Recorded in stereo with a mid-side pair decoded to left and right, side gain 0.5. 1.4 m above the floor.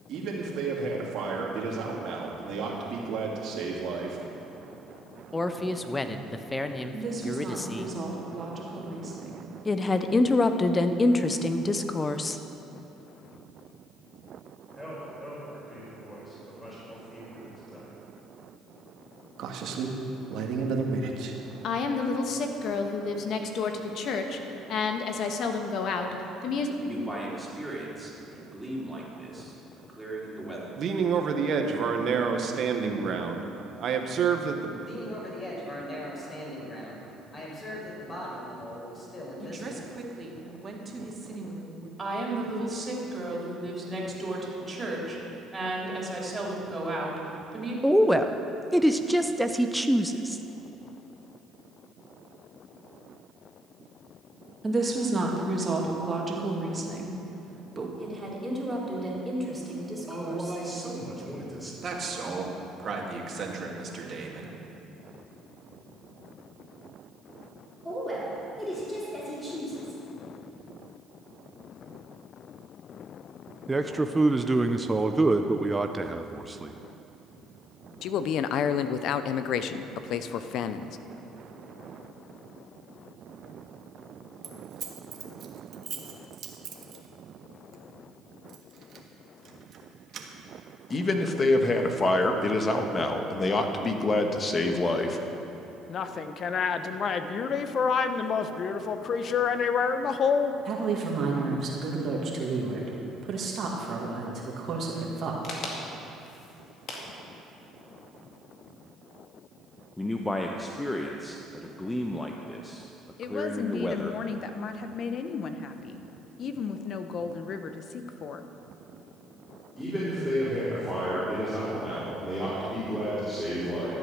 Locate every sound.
0.1 s a man speaking: 60° right, 3 m
5.3 s a man speaking: 20° left, 0.9 m
6.9 s a woman speaking: 35° right, 3 m
9.7 s a woman speaking: 30° left, 0.9 m
14.8 s a man speaking: 15° left, 5 m
19.4 s a man speaking: 65° right, 1.9 m
21.6 s a woman speaking: 65° left, 1.3 m
26.8 s a man speaking: straight ahead, 3.5 m
30.8 s a man speaking: 55° right, 1.4 m
34.8 s a man speaking: 35° left, 5 m
39.4 s a woman speaking: 30° right, 2.5 m
42.0 s a woman speaking: 20° right, 3.5 m
47.8 s a woman speaking: 5° left, 0.6 m
54.6 s a woman speaking: 20° right, 2.5 m
58.0 s a woman speaking: 10° right, 3.5 m
60.1 s a man speaking: straight ahead, 4 m
61.8 s a man speaking: 45° right, 2.5 m
67.8 s a woman speaking: 20° left, 4.5 m
73.7 s a man speaking: 15° right, 0.6 m
78.0 s a man speaking: 70° left, 0.6 m
84.4 s keys jangling: 55° right, 1.4 m
90.9 s a man speaking: 35° left, 1.3 m
95.9 s a woman speaking: 50° left, 0.8 m
100.7 s a woman speaking: 50° right, 2 m
105.4 s a crack: 60° left, 2 m
110.0 s a man speaking: 15° left, 0.8 m
113.2 s a woman speaking: 55° left, 0.9 m
119.8 s a man speaking: 15° left, 5 m